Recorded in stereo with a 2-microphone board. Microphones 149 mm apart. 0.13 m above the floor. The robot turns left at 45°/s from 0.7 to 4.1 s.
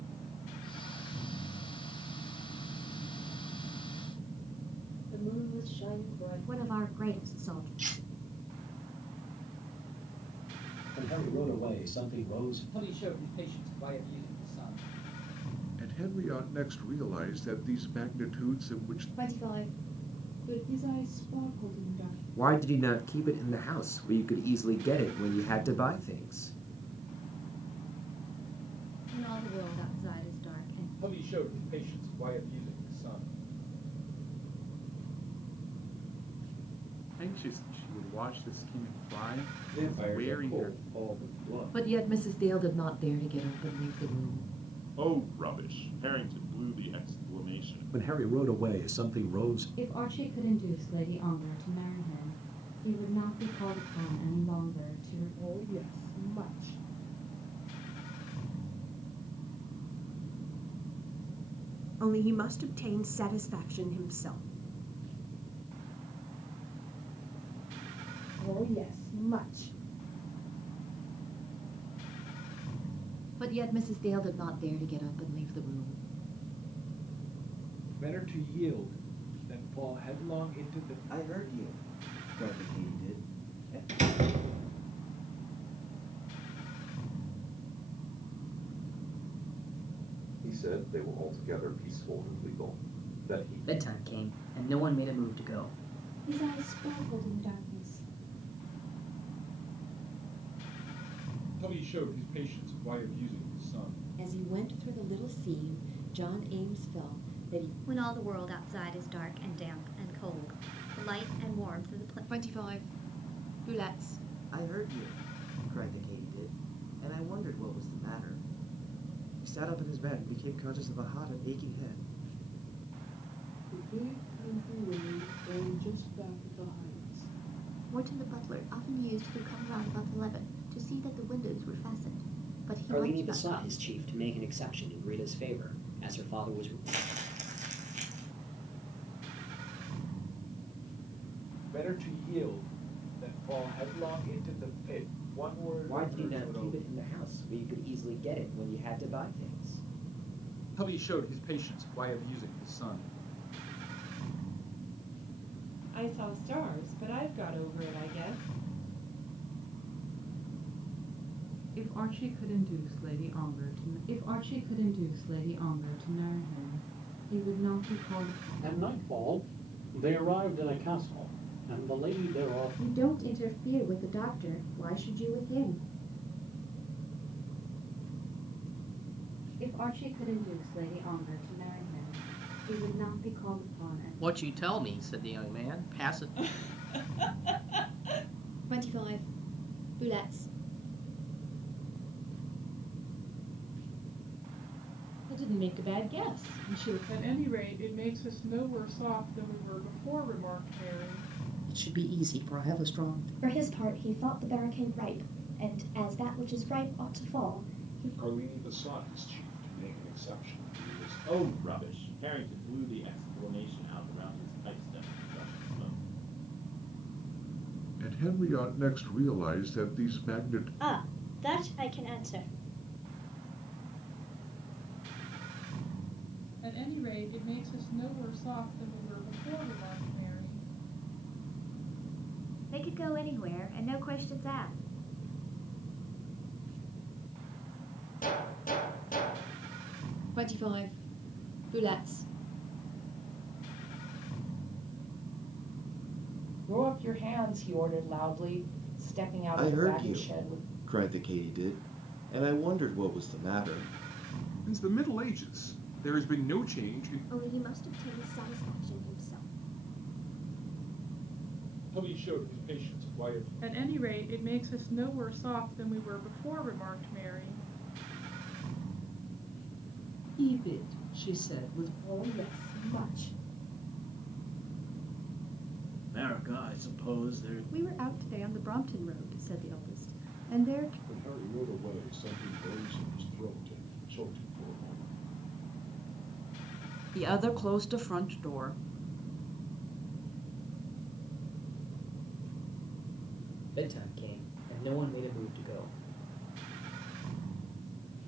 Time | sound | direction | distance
5.1 | a woman speaking | 45° left (ahead or behind) | 3.5 m
6.5 | a woman speaking | 15° right (ahead or behind) | 1.7 m
7.8 | cutlery clinking | 60° right (ahead or behind) | 1.8 m
11.0 | a man speaking | 70° left (ahead or behind) | 4.5 m
12.7 | a man speaking | 25° left (ahead or behind) | 4 m
15.8 | a man speaking | 5° right (ahead or behind) | 1.3 m
19.2 | a woman speaking | 15° left (ahead or behind) | 3.5 m
20.7 | a woman speaking | 60° right (ahead or behind) | 4.5 m
22.4 | a man speaking | 20° left (ahead or behind) | 1.3 m
29.1 | a woman speaking | 30° left (ahead or behind) | 1.9 m
31.0 | a man speaking | 65° right (ahead or behind) | 5.5 m
37.2 | a man speaking | 15° left (ahead or behind) | 1.1 m
39.7 | a man speaking | 45° right (ahead or behind) | 2.5 m
41.7 | a woman speaking | 10° left (ahead or behind) | 1.5 m
45.0 | a man speaking | 35° right (ahead or behind) | 1.3 m
47.9 | a man speaking | 20° right (ahead or behind) | 1.1 m
49.8 | a woman speaking | 25° left (ahead or behind) | 2.5 m
55.4 | a woman speaking | 15° right (ahead or behind) | 2 m
62.0 | a woman speaking | 15° right (ahead or behind) | 1.2 m
68.4 | a woman speaking | 20° left (ahead or behind) | 4.5 m
73.4 | a woman speaking | 5° right (ahead or behind) | 1.3 m
78.0 | a man speaking | 10° right (ahead or behind) | 2 m
81.1 | a man speaking | centre (ahead or behind) | 2.5 m
83.9 | a door slam | 55° right (ahead or behind) | 1.4 m
90.4 | a man speaking | 70° right (ahead or behind) | 6.5 m
93.7 | a man speaking | 25° left (ahead or behind) | 1.9 m
96.3 | a woman speaking | 50° right (ahead or behind) | 5 m
101.6 | a man speaking | 50° right (ahead or behind) | 2.5 m
104.2 | a woman speaking | 50° right (ahead or behind) | 1.9 m
107.9 | a woman speaking | 5° right (ahead or behind) | 1.6 m
112.3 | a woman speaking | 5° right (ahead or behind) | 1.1 m
114.5 | a man speaking | 25° right (ahead or behind) | 1.2 m
119.4 | a man speaking | 30° right (ahead or behind) | 1.2 m
123.7 | a woman speaking | 15° right (ahead or behind) | 5.5 m
127.9 | a woman speaking | 20° right (ahead or behind) | 1.4 m
132.9 | a man speaking | 55° right (ahead or behind) | 3 m
136.9 | crumpling | 55° right (ahead or behind) | 2.5 m
141.7 | a man speaking | centre (ahead or behind) | 6.5 m
145.9 | a man speaking | 45° right (ahead or behind) | 2.5 m
150.8 | a man speaking | 20° left (ahead or behind) | 1.4 m
155.9 | a woman speaking | 60° right (ahead or behind) | 3 m
161.8 | a woman speaking | 10° right (ahead or behind) | 1.5 m
164.1 | a woman speaking | 35° right (ahead or behind) | 1.8 m
168.6 | a man speaking | 75° right (ahead or behind) | 5 m
172.8 | a woman speaking | 20° left (ahead or behind) | 1.5 m
179.6 | a woman speaking | 75° right (ahead or behind) | 5.5 m
184.2 | a man speaking | 5° left (ahead or behind) | 1.2 m
186.4 | a giggle | 55° left (ahead or behind) | 1.6 m
188.7 | a woman speaking | 45° right (ahead or behind) | 1.5 m
195.3 | a woman speaking | 40° right (ahead or behind) | 1.8 m
197.1 | a woman speaking | 75° right (ahead or behind) | 5.5 m
201.7 | a woman speaking | 30° right (ahead or behind) | 1.5 m
203.4 | a woman speaking | 55° right (ahead or behind) | 3.5 m
208.2 | a man speaking | 50° right (ahead or behind) | 4.5 m
211.3 | a man speaking | 40° right (ahead or behind) | 1.9 m
218.0 | a man speaking | 10° left (ahead or behind) | 1.3 m
220.8 | a woman speaking | centre (ahead or behind) | 2.5 m
226.6 | a woman speaking | 30° left (ahead or behind) | 2.5 m
232.7 | a woman speaking | 15° left (ahead or behind) | 1.4 m
238.2 | a gunshot | 65° left (ahead or behind) | 3 m
240.4 | a woman speaking | 40° right (ahead or behind) | 1.6 m
246.7 | a woman speaking | 55° right (ahead or behind) | 4 m
249.6 | a man speaking | 40° right (ahead or behind) | 1.5 m
254.7 | a man speaking | 20° left (ahead or behind) | 1.1 m
257.3 | a woman speaking | 30° left (ahead or behind) | 1.5 m
261.9 | a man speaking | 60° right (ahead or behind) | 4.5 m
263.6 | a woman speaking | 15° right (ahead or behind) | 1.5 m
270.4 | a woman speaking | 35° left (ahead or behind) | 1.6 m
272.0 | a woman speaking | 65° left (ahead or behind) | 4 m
276.1 | a man speaking | 15° right (ahead or behind) | 2 m
277.7 | a woman speaking | 15° right (ahead or behind) | 1.1 m
281.1 | a man speaking | 35° right (ahead or behind) | 3.5 m
287.1 | a woman speaking | centre (ahead or behind) | 1.1 m
293.8 | a man speaking | 30° left (ahead or behind) | 2 m